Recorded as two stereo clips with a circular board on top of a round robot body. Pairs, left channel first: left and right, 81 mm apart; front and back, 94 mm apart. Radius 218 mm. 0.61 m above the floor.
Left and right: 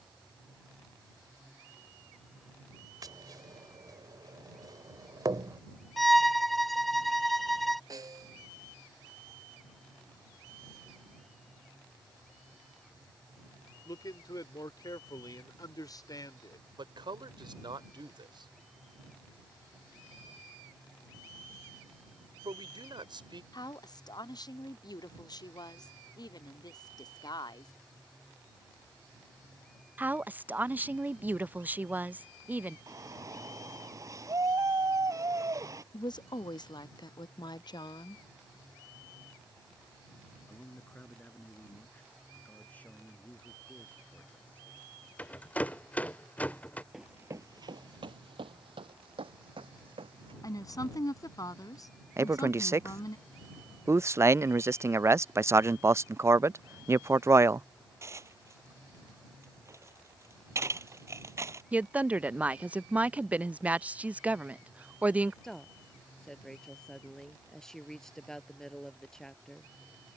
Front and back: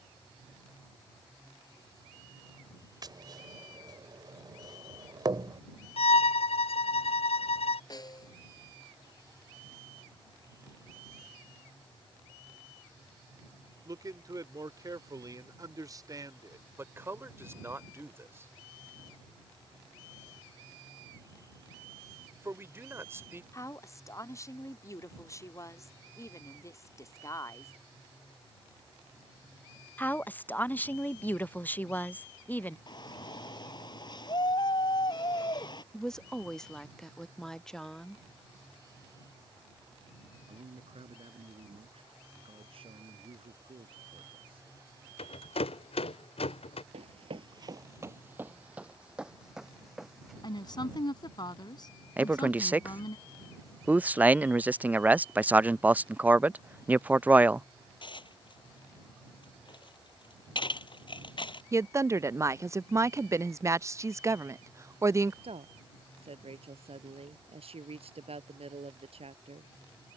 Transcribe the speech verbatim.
Look into it more carefully and understand it. But color does not do this. For we do not speak... How astonishingly beautiful she was, even in this disguise. How astonishingly beautiful she was, even... It was always like that with my John. Along the crowded avenue we marched, guards showing unusual cruelty towards us. I know something of the fathers. April twenty-sixth. Booth slain in resisting arrest by Sergeant Boston Corbett near Port Royal. He had thundered at Mike as if Mike had been His Majesty's government, or the... Stop, said Rachel suddenly, as she reached about the middle of the chapter.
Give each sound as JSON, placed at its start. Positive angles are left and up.
{"t": 3.0, "sound": "tapping", "azimuth_deg": -135}
{"t": 6.0, "sound": "a violin", "azimuth_deg": 0}
{"t": 7.9, "sound": "a snare drum", "azimuth_deg": -45}
{"t": 13.8, "sound": "a man speaking", "azimuth_deg": 130}
{"t": 16.8, "sound": "a man speaking", "azimuth_deg": -115}
{"t": 23.5, "sound": "a woman speaking", "azimuth_deg": 55}
{"t": 30.0, "sound": "a woman speaking", "azimuth_deg": -50}
{"t": 32.9, "sound": "a shout", "azimuth_deg": -40}
{"t": 35.9, "sound": "a woman speaking", "azimuth_deg": 85}
{"t": 40.5, "sound": "a man speaking", "azimuth_deg": 160}
{"t": 45.2, "sound": "a rattle", "azimuth_deg": 15}
{"t": 46.9, "sound": "running footsteps", "azimuth_deg": 180}
{"t": 50.4, "sound": "a woman speaking", "azimuth_deg": 45}
{"t": 52.2, "sound": "a man speaking", "azimuth_deg": -120}
{"t": 58.0, "sound": "dishes clattering", "azimuth_deg": -35}
{"t": 61.7, "sound": "a woman speaking", "azimuth_deg": -150}
{"t": 65.4, "sound": "a woman speaking", "azimuth_deg": 175}